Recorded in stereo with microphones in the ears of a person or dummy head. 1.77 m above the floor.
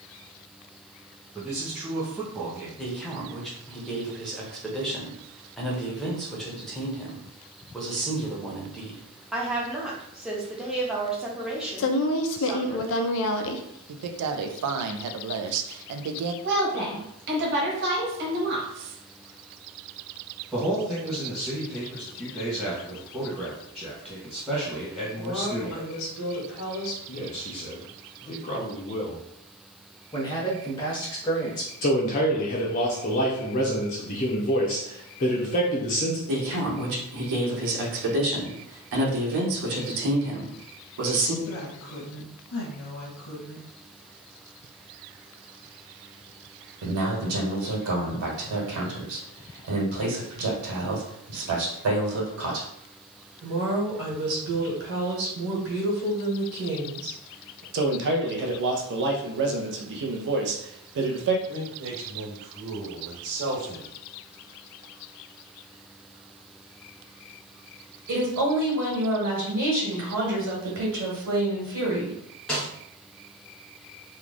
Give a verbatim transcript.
But this is true of football games. The account which he gave of his expedition, and of the events which had detained him, was a singular one indeed. I have not, since the day of our separation. Suddenly smitten with unreality, he picked out a fine head of lettuce and began. Well then, and the butterflies and the moths. The whole thing was in the city papers a few days after the photograph of Jack taken specially at Edmore's studio. I guess build a palace? Yes, he said. They probably will. When had it in past experience. So entirely had it lost the life and resonance of the human voice that it affected the sense. The account which he gave of his expedition and of the events which had detained him was a single. I couldn't. I know I couldn't. But now the generals are gone back to their counters, and in place of projectiles, dispatched bales of cotton. Tomorrow I must build a palace more beautiful than the king's. So entirely had it lost the life and resonance of the human voice that it affected. Drink makes men cruel and selfish. It is only when your imagination conjures up the picture of flame and fury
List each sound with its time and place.
1.4 s a man speaking: 5° right (ahead or behind), 0.6 m
2.8 s a man speaking: centre (ahead or behind), 0.9 m
9.3 s a woman speaking: centre (ahead or behind), 1.0 m
11.8 s a woman speaking: 70° left (ahead or behind), 0.6 m
13.9 s a man speaking: 85° right, 0.6 m
16.4 s a woman speaking: 55° right (ahead or behind), 1.1 m
20.5 s a man speaking: 5° left (ahead or behind), 1.7 m
25.2 s a woman speaking: 75° left (ahead or behind), 1.2 m
27.1 s a man speaking: 35° left (ahead or behind), 0.7 m
30.1 s a man speaking: 25° left (ahead or behind), 0.9 m
31.8 s a man speaking: 35° left (ahead or behind), 0.8 m
36.3 s a man speaking: 60° right (ahead or behind), 1.3 m
41.5 s a woman speaking: 80° left, 1.0 m
46.8 s a man speaking: 75° right (ahead or behind), 1.5 m
53.4 s a woman speaking: 65° right (ahead or behind), 1.6 m
57.7 s a man speaking: 60° right (ahead or behind), 0.7 m
61.5 s a man speaking: 65° right (ahead or behind), 1.3 m
68.1 s a woman speaking: 70° right (ahead or behind), 1.6 m
72.5 s a snare drum: 10° left (ahead or behind), 0.7 m